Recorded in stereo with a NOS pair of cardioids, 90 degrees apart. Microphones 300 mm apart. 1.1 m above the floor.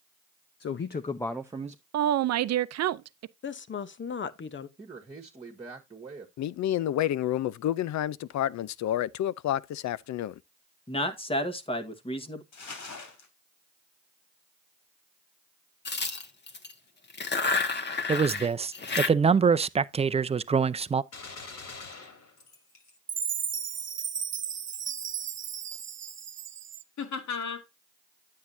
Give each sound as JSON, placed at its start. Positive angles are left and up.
{"t": 0.6, "sound": "a man speaking", "azimuth_deg": 50, "distance_m": 0.8}
{"t": 1.9, "sound": "a woman speaking", "azimuth_deg": -60, "distance_m": 0.6}
{"t": 3.4, "sound": "a woman speaking", "azimuth_deg": 40, "distance_m": 0.9}
{"t": 4.8, "sound": "a man speaking", "azimuth_deg": -20, "distance_m": 1.6}
{"t": 6.4, "sound": "a man speaking", "azimuth_deg": 65, "distance_m": 0.6}
{"t": 10.9, "sound": "a man speaking", "azimuth_deg": 20, "distance_m": 1.5}
{"t": 12.5, "sound": "crumpling", "azimuth_deg": 70, "distance_m": 3.5}
{"t": 15.8, "sound": "a crack", "azimuth_deg": 35, "distance_m": 1.5}
{"t": 18.1, "sound": "a man speaking", "azimuth_deg": -20, "distance_m": 0.6}
{"t": 21.1, "sound": "a gunshot", "azimuth_deg": 55, "distance_m": 2.5}
{"t": 23.1, "sound": "a chime", "azimuth_deg": -40, "distance_m": 0.9}
{"t": 27.0, "sound": "laughter", "azimuth_deg": 65, "distance_m": 2.5}